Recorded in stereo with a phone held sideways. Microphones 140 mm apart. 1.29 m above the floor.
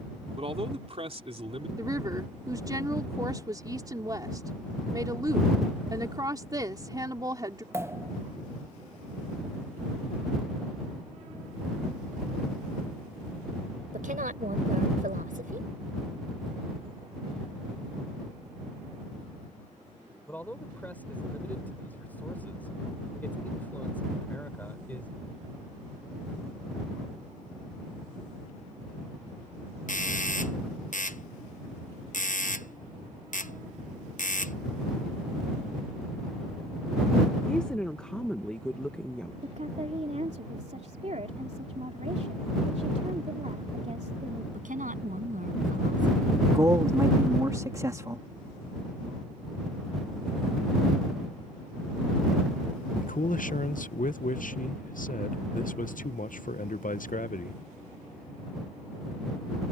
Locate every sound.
0.4 s a man speaking: 45° right (ahead or behind)
1.8 s a woman speaking: 25° right (ahead or behind)
7.7 s a pop: 20° right (ahead or behind)
13.9 s a woman speaking: 75° right (ahead or behind)
20.3 s a man speaking: 10° left (ahead or behind)
29.9 s a doorbell: 65° left (ahead or behind)
37.5 s a woman speaking: 5° left (ahead or behind)
39.4 s a woman speaking: 55° right (ahead or behind)
44.5 s a woman speaking: 70° right (ahead or behind)
46.5 s a man speaking: 25° right (ahead or behind)
53.0 s a man speaking: 75° left (ahead or behind)